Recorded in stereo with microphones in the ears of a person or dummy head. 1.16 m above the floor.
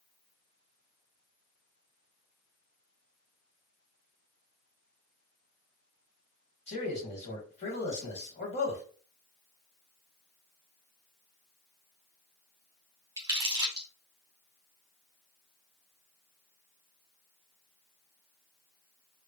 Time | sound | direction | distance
6.7 | a man speaking | 30° left (ahead or behind) | 1.4 m
13.2 | crumpling | 20° right (ahead or behind) | 0.6 m